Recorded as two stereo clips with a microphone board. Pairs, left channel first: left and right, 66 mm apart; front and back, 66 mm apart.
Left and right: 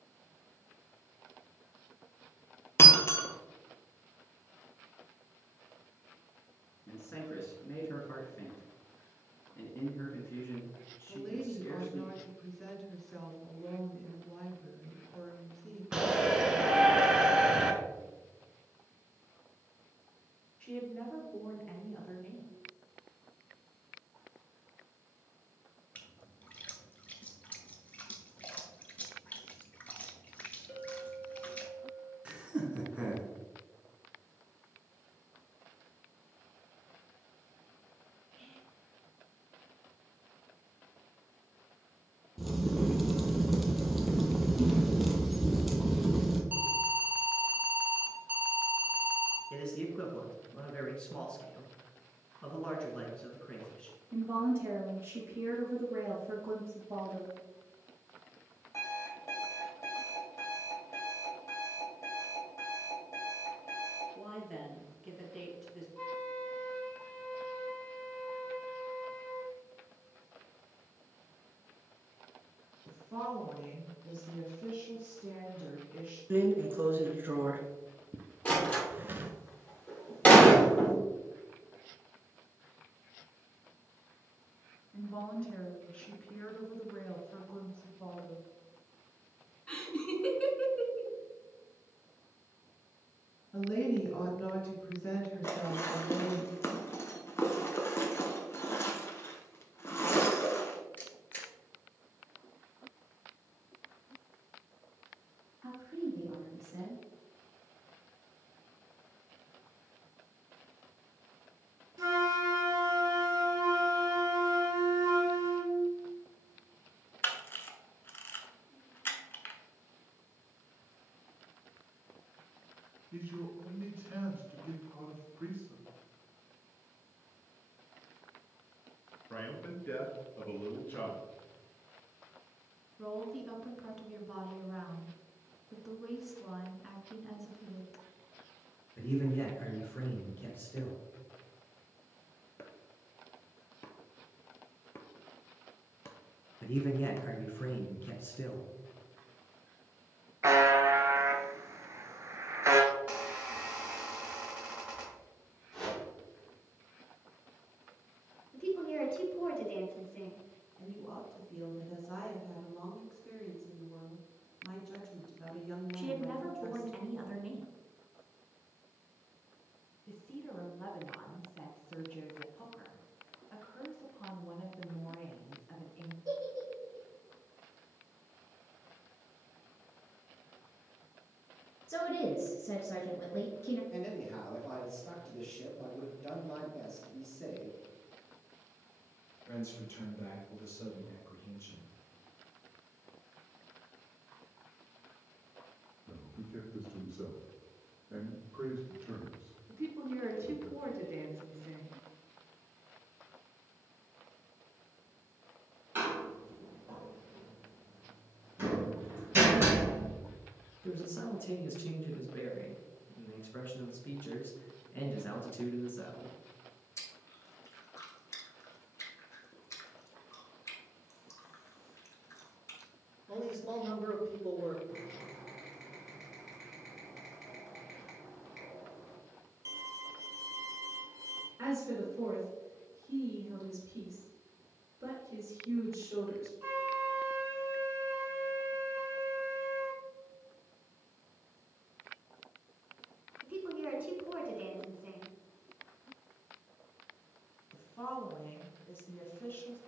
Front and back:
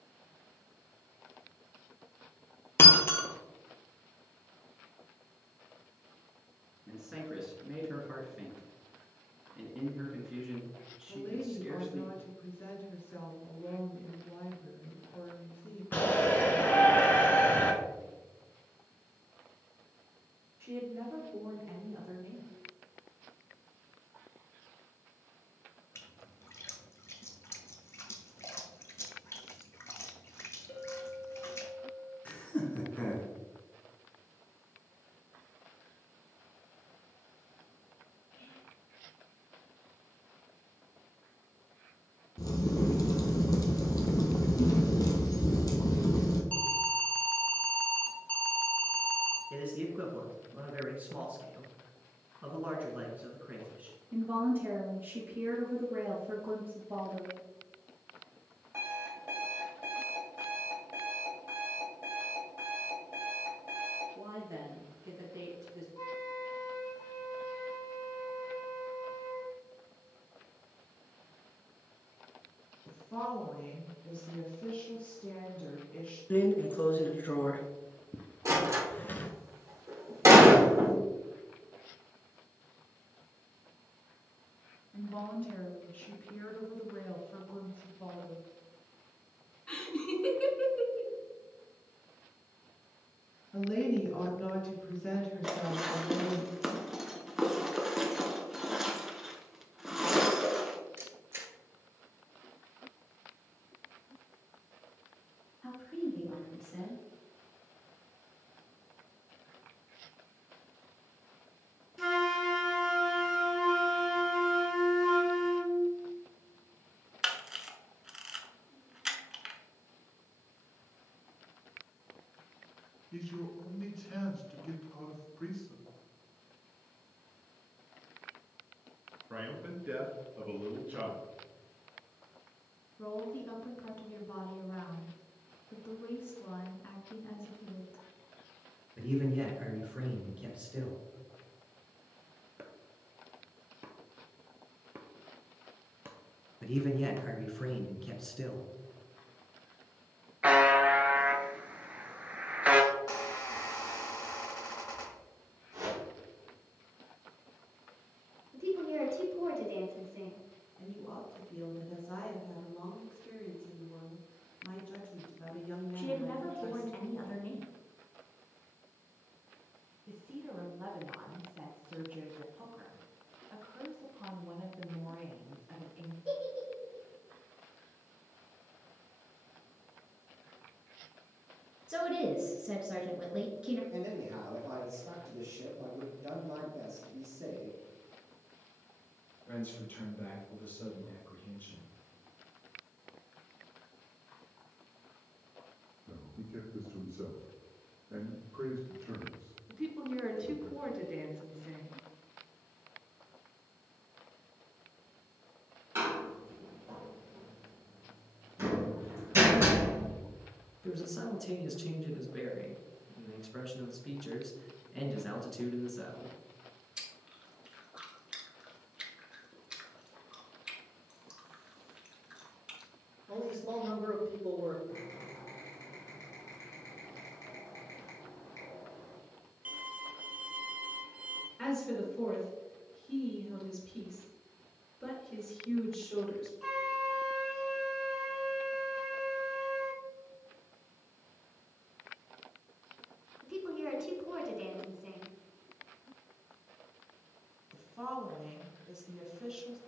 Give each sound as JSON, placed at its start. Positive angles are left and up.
{"t": 2.8, "sound": "breaking glass", "azimuth_deg": 45, "distance_m": 0.9}
{"t": 6.9, "sound": "a man speaking", "azimuth_deg": 105, "distance_m": 1.6}
{"t": 11.1, "sound": "a woman speaking", "azimuth_deg": 10, "distance_m": 1.3}
{"t": 15.9, "sound": "a shout", "azimuth_deg": -20, "distance_m": 1.3}
{"t": 20.6, "sound": "a woman speaking", "azimuth_deg": 155, "distance_m": 2.5}
{"t": 25.9, "sound": "a splash", "azimuth_deg": 25, "distance_m": 0.8}
{"t": 30.7, "sound": "a clink", "azimuth_deg": 25, "distance_m": 1.9}
{"t": 32.2, "sound": "laughter", "azimuth_deg": -40, "distance_m": 1.3}
{"t": 38.4, "sound": "whispering", "azimuth_deg": 5, "distance_m": 1.5}
{"t": 42.4, "sound": "a crack", "azimuth_deg": -5, "distance_m": 1.1}
{"t": 46.5, "sound": "an alarm", "azimuth_deg": -50, "distance_m": 1.0}
{"t": 49.5, "sound": "a man speaking", "azimuth_deg": 145, "distance_m": 1.7}
{"t": 54.1, "sound": "a woman speaking", "azimuth_deg": -130, "distance_m": 3.0}
{"t": 58.7, "sound": "an alarm clock", "azimuth_deg": 130, "distance_m": 1.9}
{"t": 64.2, "sound": "a woman speaking", "azimuth_deg": 180, "distance_m": 2.5}
{"t": 66.0, "sound": "a flute", "azimuth_deg": 15, "distance_m": 0.8}
{"t": 72.8, "sound": "a woman speaking", "azimuth_deg": -45, "distance_m": 1.3}
{"t": 76.3, "sound": "a drawer", "azimuth_deg": -45, "distance_m": 0.6}
{"t": 78.5, "sound": "a door slam", "azimuth_deg": 155, "distance_m": 2.5}
{"t": 84.9, "sound": "a woman speaking", "azimuth_deg": 30, "distance_m": 1.5}
{"t": 89.7, "sound": "laughter", "azimuth_deg": 45, "distance_m": 1.3}
{"t": 93.5, "sound": "a woman speaking", "azimuth_deg": 50, "distance_m": 1.9}
{"t": 95.4, "sound": "dishes clattering", "azimuth_deg": 100, "distance_m": 1.0}
{"t": 101.0, "sound": "a camera shutter", "azimuth_deg": 145, "distance_m": 1.2}
{"t": 105.6, "sound": "a woman speaking", "azimuth_deg": -75, "distance_m": 3.0}
{"t": 112.0, "sound": "a flute", "azimuth_deg": -90, "distance_m": 1.2}
{"t": 117.2, "sound": "a camera shutter", "azimuth_deg": 105, "distance_m": 0.8}
{"t": 123.1, "sound": "a man speaking", "azimuth_deg": -80, "distance_m": 1.5}
{"t": 129.3, "sound": "a man speaking", "azimuth_deg": 130, "distance_m": 1.6}
{"t": 133.0, "sound": "a woman speaking", "azimuth_deg": -5, "distance_m": 1.3}
{"t": 139.0, "sound": "a man speaking", "azimuth_deg": 120, "distance_m": 2.0}
{"t": 142.6, "sound": "chopping", "azimuth_deg": 135, "distance_m": 0.8}
{"t": 146.6, "sound": "a man speaking", "azimuth_deg": 80, "distance_m": 1.3}
{"t": 150.4, "sound": "a buzzer", "azimuth_deg": -115, "distance_m": 0.8}
{"t": 152.9, "sound": "a squeak", "azimuth_deg": -25, "distance_m": 3.0}
{"t": 155.7, "sound": "a whoosh", "azimuth_deg": 175, "distance_m": 3.0}
{"t": 158.5, "sound": "a woman speaking", "azimuth_deg": 165, "distance_m": 2.5}
{"t": 160.8, "sound": "a woman speaking", "azimuth_deg": 15, "distance_m": 1.3}
{"t": 165.9, "sound": "a woman speaking", "azimuth_deg": -20, "distance_m": 1.3}
{"t": 170.1, "sound": "a woman speaking", "azimuth_deg": 145, "distance_m": 1.3}
{"t": 176.2, "sound": "a giggle", "azimuth_deg": -110, "distance_m": 2.5}
{"t": 181.9, "sound": "a woman speaking", "azimuth_deg": 110, "distance_m": 1.4}
{"t": 183.9, "sound": "a man speaking", "azimuth_deg": 170, "distance_m": 2.5}
{"t": 189.5, "sound": "a man speaking", "azimuth_deg": 40, "distance_m": 3.0}
{"t": 196.1, "sound": "a man speaking", "azimuth_deg": -155, "distance_m": 3.5}
{"t": 199.7, "sound": "a woman speaking", "azimuth_deg": -110, "distance_m": 1.5}
{"t": 205.9, "sound": "a door slam", "azimuth_deg": -140, "distance_m": 3.0}
{"t": 210.8, "sound": "a man speaking", "azimuth_deg": 80, "distance_m": 1.6}
{"t": 217.0, "sound": "chewing", "azimuth_deg": 110, "distance_m": 1.5}
{"t": 223.3, "sound": "a man speaking", "azimuth_deg": -160, "distance_m": 3.0}
{"t": 224.9, "sound": "typing on a keyboard", "azimuth_deg": -5, "distance_m": 3.0}
{"t": 229.7, "sound": "a violin", "azimuth_deg": -115, "distance_m": 0.5}
{"t": 231.6, "sound": "a woman speaking", "azimuth_deg": -80, "distance_m": 2.5}
{"t": 236.6, "sound": "a flute", "azimuth_deg": -95, "distance_m": 1.1}
{"t": 243.4, "sound": "a woman speaking", "azimuth_deg": -115, "distance_m": 1.4}
{"t": 247.7, "sound": "a woman speaking", "azimuth_deg": 105, "distance_m": 1.3}